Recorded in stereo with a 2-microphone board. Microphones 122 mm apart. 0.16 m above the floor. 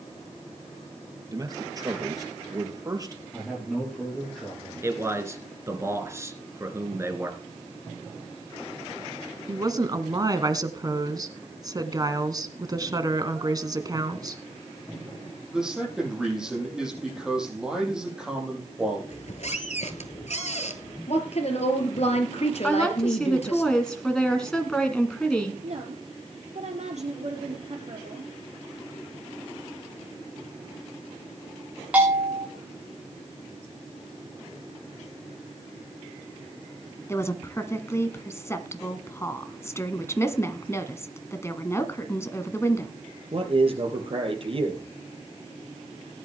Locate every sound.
1.3 s a man speaking: 30° right (ahead or behind), 3 m
3.3 s a man speaking: 5° left (ahead or behind), 6 m
4.8 s a man speaking: 20° right (ahead or behind), 2.5 m
9.5 s a woman speaking: 35° right (ahead or behind), 1.4 m
15.5 s a man speaking: 5° right (ahead or behind), 5.5 m
19.1 s a squeak: 70° left (ahead or behind), 1.5 m
21.1 s a woman speaking: 60° left (ahead or behind), 3 m
22.6 s a woman speaking: 5° left (ahead or behind), 1.7 m
25.6 s a woman speaking: 70° right (ahead or behind), 4.5 m
31.9 s a bell: 10° right (ahead or behind), 6 m
37.1 s a woman speaking: 20° left (ahead or behind), 1.3 m
43.3 s a man speaking: 50° right (ahead or behind), 3.5 m